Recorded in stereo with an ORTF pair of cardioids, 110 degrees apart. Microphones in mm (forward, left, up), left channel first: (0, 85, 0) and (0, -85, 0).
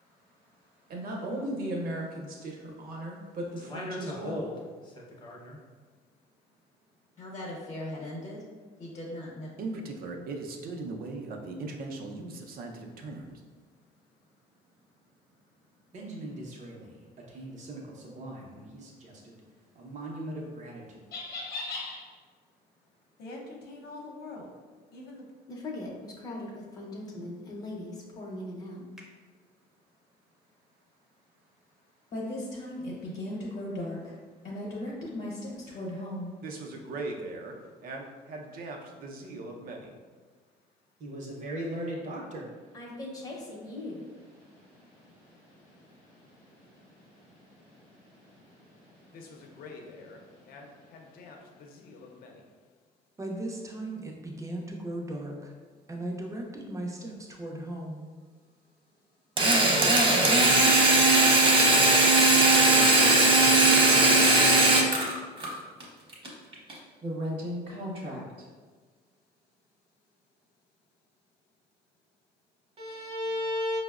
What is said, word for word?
And not only the Americans did her honor, but the French as well, said the gardener. How that affair had ended, he did not know. In particular, it has stood in the way of the international use of scientific terms. Benjamin Disraeli attained the cynical sublime when he suggested a monument of gratitude. They entertain all the world, even the... The frigate was crowded with fine gentlemen and ladies pouring in and out. By this time, it began to grow dark, and I directed my steps toward home. This was a grave air, and had damped the zeal of many. He was a very learned doctor. I've been chasing you. This was a grave air, and had damped the zeal of many. By this time, it began to grow dark, and I directed my steps toward home. The renting contract.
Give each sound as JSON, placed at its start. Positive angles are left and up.
{"t": 0.9, "sound": "a woman speaking", "azimuth_deg": -60, "distance_m": 0.9}
{"t": 3.6, "sound": "a man speaking", "azimuth_deg": 25, "distance_m": 0.8}
{"t": 7.2, "sound": "a woman speaking", "azimuth_deg": 45, "distance_m": 0.8}
{"t": 9.6, "sound": "a man speaking", "azimuth_deg": -60, "distance_m": 0.5}
{"t": 15.9, "sound": "a man speaking", "azimuth_deg": -50, "distance_m": 0.6}
{"t": 21.1, "sound": "laughter", "azimuth_deg": 65, "distance_m": 0.8}
{"t": 23.2, "sound": "a woman speaking", "azimuth_deg": 70, "distance_m": 0.8}
{"t": 25.5, "sound": "a woman speaking", "azimuth_deg": 20, "distance_m": 0.6}
{"t": 29.0, "sound": "a finger snap", "azimuth_deg": 0, "distance_m": 0.6}
{"t": 32.1, "sound": "a woman speaking", "azimuth_deg": 45, "distance_m": 0.9}
{"t": 36.4, "sound": "a man speaking", "azimuth_deg": -60, "distance_m": 0.6}
{"t": 41.0, "sound": "a man speaking", "azimuth_deg": -45, "distance_m": 0.8}
{"t": 42.7, "sound": "a woman speaking", "azimuth_deg": 20, "distance_m": 0.8}
{"t": 49.1, "sound": "a man speaking", "azimuth_deg": 60, "distance_m": 0.7}
{"t": 53.2, "sound": "a woman speaking", "azimuth_deg": -20, "distance_m": 0.5}
{"t": 59.4, "sound": "a drill", "azimuth_deg": -30, "distance_m": 0.5}
{"t": 64.9, "sound": "chewing", "azimuth_deg": -35, "distance_m": 0.9}
{"t": 67.0, "sound": "a woman speaking", "azimuth_deg": -55, "distance_m": 1.0}
{"t": 72.8, "sound": "a violin", "azimuth_deg": -35, "distance_m": 0.8}